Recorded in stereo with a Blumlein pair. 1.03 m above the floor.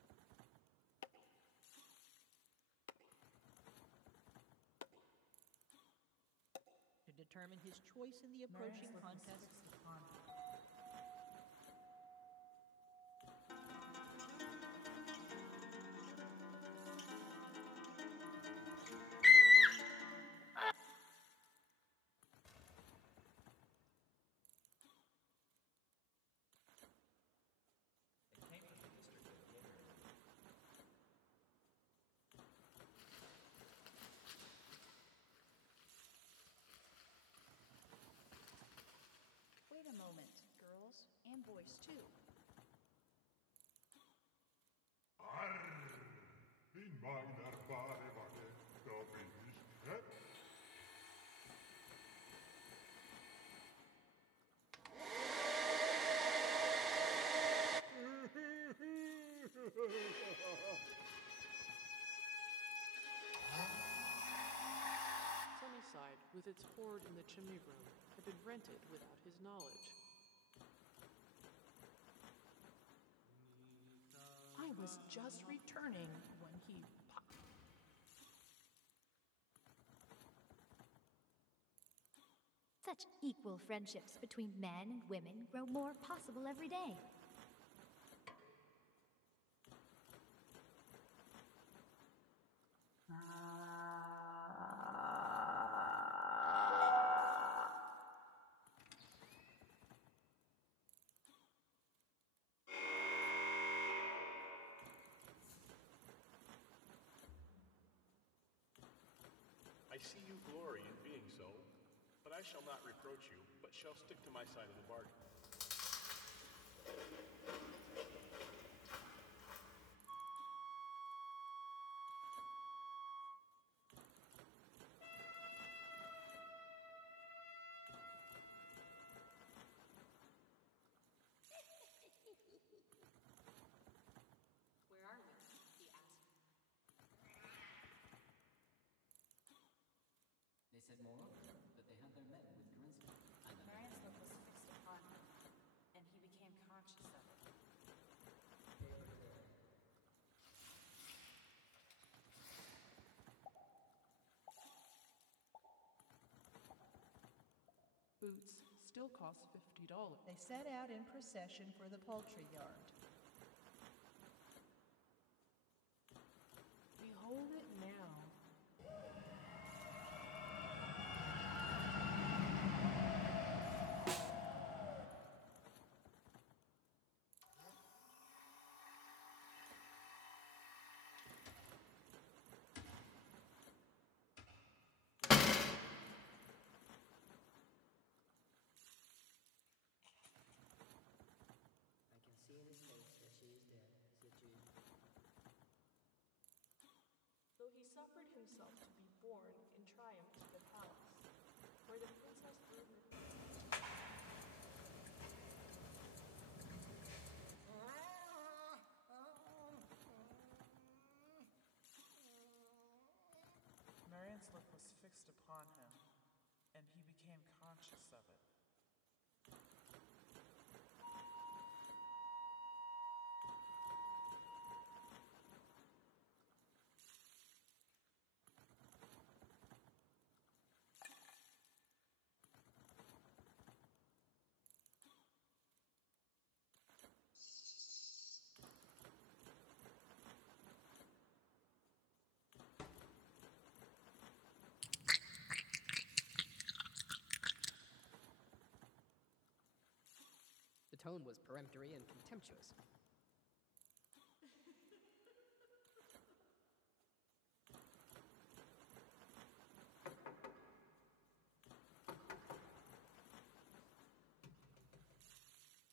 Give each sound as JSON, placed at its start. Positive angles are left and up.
{"t": 1.0, "sound": "chopping", "azimuth_deg": 60, "distance_m": 0.7}
{"t": 7.1, "sound": "a man speaking", "azimuth_deg": -35, "distance_m": 0.8}
{"t": 8.5, "sound": "a woman speaking", "azimuth_deg": 65, "distance_m": 3.0}
{"t": 10.3, "sound": "a clink", "azimuth_deg": 60, "distance_m": 7.5}
{"t": 13.5, "sound": "a guitar", "azimuth_deg": 30, "distance_m": 3.0}
{"t": 19.2, "sound": "a scream", "azimuth_deg": 10, "distance_m": 0.5}
{"t": 22.4, "sound": "an explosion", "azimuth_deg": 15, "distance_m": 2.0}
{"t": 28.3, "sound": "a man speaking", "azimuth_deg": 45, "distance_m": 5.5}
{"t": 33.0, "sound": "footsteps", "azimuth_deg": 40, "distance_m": 7.5}
{"t": 39.7, "sound": "a woman speaking", "azimuth_deg": 60, "distance_m": 0.8}
{"t": 45.2, "sound": "singing", "azimuth_deg": 45, "distance_m": 1.8}
{"t": 50.1, "sound": "a blender", "azimuth_deg": 45, "distance_m": 3.5}
{"t": 54.7, "sound": "a hair dryer", "azimuth_deg": -10, "distance_m": 0.9}
{"t": 57.9, "sound": "laughter", "azimuth_deg": -35, "distance_m": 0.5}
{"t": 59.9, "sound": "a violin", "azimuth_deg": 55, "distance_m": 8.0}
{"t": 63.3, "sound": "a blender", "azimuth_deg": 60, "distance_m": 2.5}
{"t": 65.6, "sound": "a woman speaking", "azimuth_deg": -25, "distance_m": 1.2}
{"t": 69.6, "sound": "a bicycle bell", "azimuth_deg": 40, "distance_m": 10.0}
{"t": 73.2, "sound": "singing", "azimuth_deg": 55, "distance_m": 1.9}
{"t": 74.5, "sound": "a woman speaking", "azimuth_deg": 50, "distance_m": 1.4}
{"t": 77.3, "sound": "an explosion", "azimuth_deg": 40, "distance_m": 2.0}
{"t": 82.8, "sound": "a woman speaking", "azimuth_deg": 5, "distance_m": 1.0}
{"t": 88.3, "sound": "a snare drum", "azimuth_deg": 25, "distance_m": 1.9}
{"t": 93.1, "sound": "frying", "azimuth_deg": 35, "distance_m": 2.0}
{"t": 96.7, "sound": "a ringtone", "azimuth_deg": 50, "distance_m": 4.0}
{"t": 98.8, "sound": "a squeak", "azimuth_deg": 50, "distance_m": 3.5}
{"t": 102.7, "sound": "a car horn", "azimuth_deg": 60, "distance_m": 7.0}
{"t": 105.3, "sound": "a whoosh", "azimuth_deg": 40, "distance_m": 7.5}
{"t": 107.3, "sound": "a splash", "azimuth_deg": 40, "distance_m": 8.0}
{"t": 109.9, "sound": "a man speaking", "azimuth_deg": 30, "distance_m": 3.0}
{"t": 115.2, "sound": "chewing", "azimuth_deg": 35, "distance_m": 3.5}
{"t": 120.1, "sound": "a flute", "azimuth_deg": -5, "distance_m": 0.5}
{"t": 125.0, "sound": "a trumpet", "azimuth_deg": 65, "distance_m": 6.0}
{"t": 131.5, "sound": "laughter", "azimuth_deg": 30, "distance_m": 2.5}
{"t": 134.9, "sound": "a woman speaking", "azimuth_deg": 50, "distance_m": 4.0}
{"t": 137.1, "sound": "a cat meowing", "azimuth_deg": 60, "distance_m": 5.5}
{"t": 140.7, "sound": "a man speaking", "azimuth_deg": 55, "distance_m": 6.5}
{"t": 143.6, "sound": "a woman speaking", "azimuth_deg": 50, "distance_m": 4.0}
{"t": 148.8, "sound": "tearing paper", "azimuth_deg": 55, "distance_m": 8.5}
{"t": 153.4, "sound": "a pop", "azimuth_deg": 45, "distance_m": 8.5}
{"t": 158.2, "sound": "a woman speaking", "azimuth_deg": 55, "distance_m": 0.9}
{"t": 160.3, "sound": "a woman speaking", "azimuth_deg": 0, "distance_m": 1.7}
{"t": 167.0, "sound": "a woman speaking", "azimuth_deg": 50, "distance_m": 1.5}
{"t": 168.8, "sound": "a scream", "azimuth_deg": 30, "distance_m": 4.5}
{"t": 174.1, "sound": "a snare drum", "azimuth_deg": -10, "distance_m": 0.6}
{"t": 177.4, "sound": "a blender", "azimuth_deg": 55, "distance_m": 2.0}
{"t": 181.4, "sound": "an alarm clock", "azimuth_deg": 55, "distance_m": 5.5}
{"t": 185.2, "sound": "a door slam", "azimuth_deg": 25, "distance_m": 1.0}
{"t": 189.8, "sound": "tearing paper", "azimuth_deg": 40, "distance_m": 5.5}
{"t": 192.1, "sound": "a man speaking", "azimuth_deg": 45, "distance_m": 3.5}
{"t": 197.6, "sound": "a woman speaking", "azimuth_deg": 50, "distance_m": 3.0}
{"t": 203.1, "sound": "ticking", "azimuth_deg": 65, "distance_m": 3.5}
{"t": 207.7, "sound": "crying", "azimuth_deg": -55, "distance_m": 0.8}
{"t": 214.1, "sound": "a woman speaking", "azimuth_deg": 15, "distance_m": 2.0}
{"t": 221.0, "sound": "a flute", "azimuth_deg": 65, "distance_m": 3.5}
{"t": 231.0, "sound": "a clink", "azimuth_deg": 35, "distance_m": 0.9}
{"t": 237.3, "sound": "a rattle", "azimuth_deg": 70, "distance_m": 1.4}
{"t": 242.8, "sound": "a thud", "azimuth_deg": 25, "distance_m": 1.1}
{"t": 244.8, "sound": "chewing", "azimuth_deg": 10, "distance_m": 0.6}
{"t": 250.9, "sound": "a man speaking", "azimuth_deg": 20, "distance_m": 0.8}
{"t": 254.4, "sound": "a giggle", "azimuth_deg": 55, "distance_m": 7.0}
{"t": 260.1, "sound": "knocking", "azimuth_deg": 50, "distance_m": 1.6}